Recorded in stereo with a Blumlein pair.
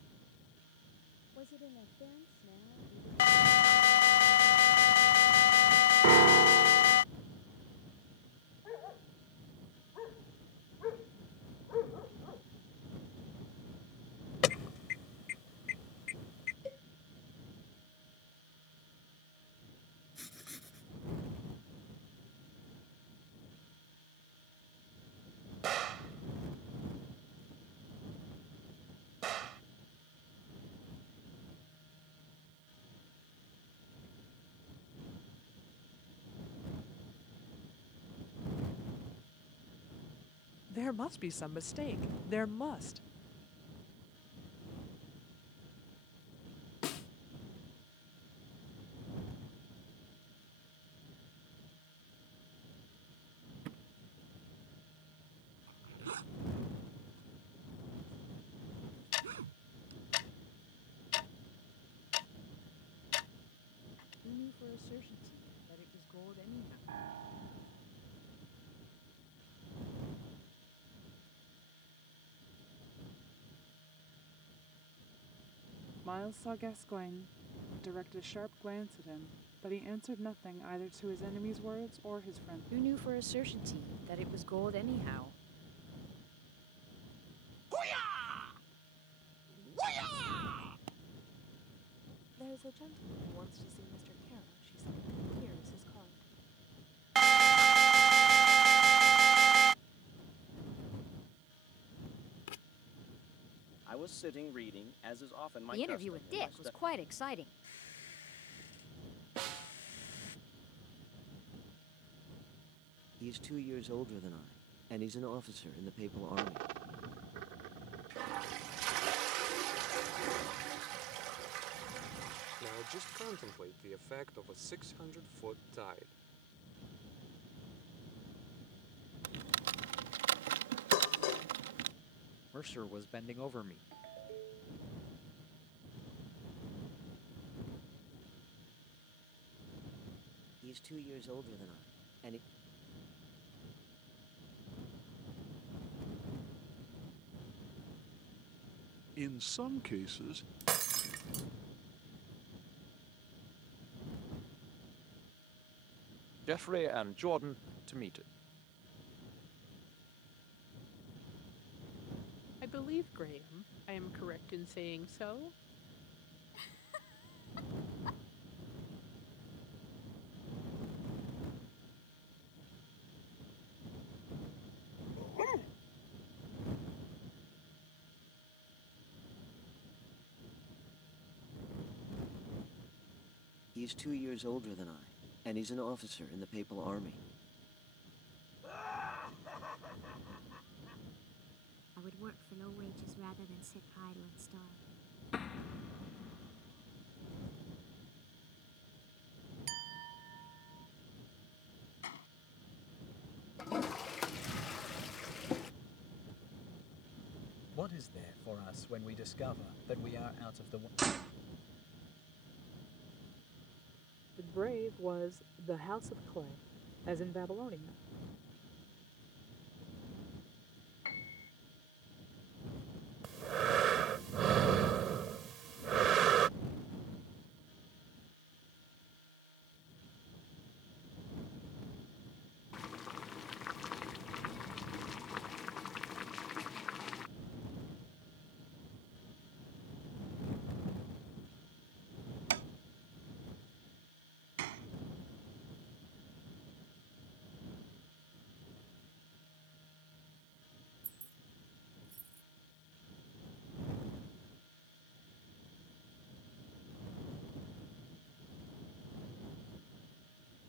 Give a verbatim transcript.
Was it an offense now? There must be some mistake. There must. We knew for a certainty that it was gold anyhow. Miles saw Gascoigne, directed a sharp glance at him, but he answered nothing either to his enemy's words or his friend's. Who knew for a certainty that it was gold anyhow? There's a gentleman who wants to see Mister Carroll, she said. Here is his card. I was sitting reading, as is often my custom. The interview with Dick was quite exciting. He is two years older than I, and he's an officer in the Papal Army. Now just contemplate the effect of a six hundred foot tide. Mercer was bending over me. He's two years older than I, and he... In some cases... Jeffrey and Jordan to meet it. I believe, Graham, I am correct in saying so. He's two years older than I, and he's an officer in the Papal Army. I would work for no wages rather than sit idle and starve. What is there for us when we discover that we are out of the way? The grave was the House of Clay, as in Babylonia.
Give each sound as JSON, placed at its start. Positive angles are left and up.
{"t": 1.4, "sound": "a woman speaking", "azimuth_deg": 50}
{"t": 3.2, "sound": "an alarm", "azimuth_deg": 60}
{"t": 6.0, "sound": "a piano", "azimuth_deg": -50}
{"t": 8.7, "sound": "a dog barking", "azimuth_deg": 35}
{"t": 14.4, "sound": "an alarm", "azimuth_deg": 35}
{"t": 16.6, "sound": "a cowbell", "azimuth_deg": 10}
{"t": 20.1, "sound": "writing", "azimuth_deg": 5}
{"t": 25.6, "sound": "a gunshot", "azimuth_deg": -30}
{"t": 40.7, "sound": "a woman speaking", "azimuth_deg": 15}
{"t": 46.8, "sound": "a snare drum", "azimuth_deg": 35}
{"t": 53.6, "sound": "a thud", "azimuth_deg": -35}
{"t": 55.7, "sound": "a zipper", "azimuth_deg": -65}
{"t": 59.1, "sound": "ticking", "azimuth_deg": 45}
{"t": 64.2, "sound": "a woman speaking", "azimuth_deg": 55}
{"t": 66.9, "sound": "a piano", "azimuth_deg": -65}
{"t": 76.0, "sound": "a woman speaking", "azimuth_deg": -15}
{"t": 82.7, "sound": "a woman speaking", "azimuth_deg": -50}
{"t": 87.7, "sound": "a shout", "azimuth_deg": -25}
{"t": 90.9, "sound": "a pop", "azimuth_deg": -50}
{"t": 92.4, "sound": "a woman speaking", "azimuth_deg": 5}
{"t": 97.2, "sound": "an alarm", "azimuth_deg": -20}
{"t": 102.5, "sound": "writing", "azimuth_deg": 55}
{"t": 103.9, "sound": "a man speaking", "azimuth_deg": 35}
{"t": 105.7, "sound": "a woman speaking", "azimuth_deg": 30}
{"t": 107.6, "sound": "a squeak", "azimuth_deg": 65}
{"t": 109.4, "sound": "a snare drum", "azimuth_deg": -40}
{"t": 113.2, "sound": "a man speaking", "azimuth_deg": -35}
{"t": 116.4, "sound": "a dropped coin", "azimuth_deg": -45}
{"t": 118.1, "sound": "a toilet flushing", "azimuth_deg": -40}
{"t": 122.6, "sound": "a man speaking", "azimuth_deg": -30}
{"t": 129.2, "sound": "typing on a keyboard", "azimuth_deg": -60}
{"t": 130.9, "sound": "dishes clattering", "azimuth_deg": 50}
{"t": 132.5, "sound": "a man speaking", "azimuth_deg": 15}
{"t": 133.9, "sound": "a ringtone", "azimuth_deg": -55}
{"t": 140.6, "sound": "a man speaking", "azimuth_deg": -20}
{"t": 149.2, "sound": "a man speaking", "azimuth_deg": -25}
{"t": 150.6, "sound": "breaking glass", "azimuth_deg": -30}
{"t": 156.5, "sound": "a man speaking", "azimuth_deg": -30}
{"t": 162.6, "sound": "a woman speaking", "azimuth_deg": 40}
{"t": 166.5, "sound": "laughter", "azimuth_deg": 60}
{"t": 175.2, "sound": "a dog barking", "azimuth_deg": 60}
{"t": 183.8, "sound": "a man speaking", "azimuth_deg": 5}
{"t": 188.6, "sound": "laughter", "azimuth_deg": 15}
{"t": 192.0, "sound": "a woman speaking", "azimuth_deg": -35}
{"t": 195.3, "sound": "an explosion", "azimuth_deg": 20}
{"t": 199.7, "sound": "a clink", "azimuth_deg": -45}
{"t": 202.0, "sound": "a door slam", "azimuth_deg": 60}
{"t": 203.6, "sound": "a toilet flushing", "azimuth_deg": 20}
{"t": 207.8, "sound": "a man speaking", "azimuth_deg": 35}
{"t": 211.0, "sound": "a door slam", "azimuth_deg": -15}
{"t": 214.4, "sound": "a woman speaking", "azimuth_deg": -20}
{"t": 221.0, "sound": "a piano", "azimuth_deg": 70}
{"t": 223.2, "sound": "breathing", "azimuth_deg": -30}
{"t": 232.7, "sound": "boiling", "azimuth_deg": 20}
{"t": 242.5, "sound": "tapping", "azimuth_deg": -65}
{"t": 244.6, "sound": "a gunshot", "azimuth_deg": -55}
{"t": 251.0, "sound": "keys jangling", "azimuth_deg": -20}